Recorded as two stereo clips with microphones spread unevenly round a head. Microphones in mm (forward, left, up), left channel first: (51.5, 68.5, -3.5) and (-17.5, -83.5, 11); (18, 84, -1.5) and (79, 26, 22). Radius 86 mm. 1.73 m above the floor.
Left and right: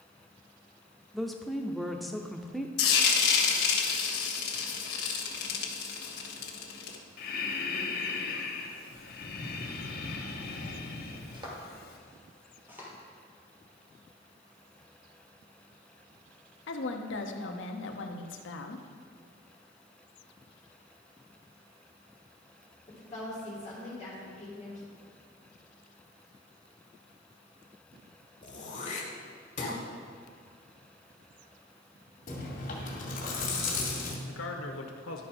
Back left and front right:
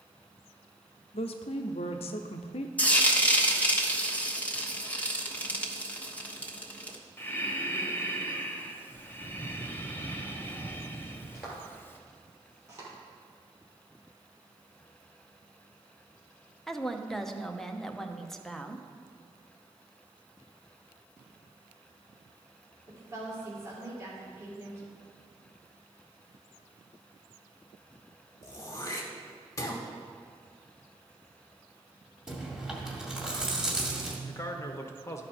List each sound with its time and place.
1.1 s a woman speaking: 155° left, 0.5 m
2.8 s frying: 55° left, 1.3 m
7.2 s breathing: 60° left, 1.0 m
11.3 s footsteps: 95° right, 2.0 m; by 12.9 s 40° right, 3 m
16.7 s a woman speaking: 50° left, 0.9 m
22.9 s a woman speaking: 5° right, 2.5 m
28.4 s throat clearing: 80° left, 1.6 m
32.3 s chewing: 25° left, 2 m
34.3 s a man speaking: 75° left, 1.1 m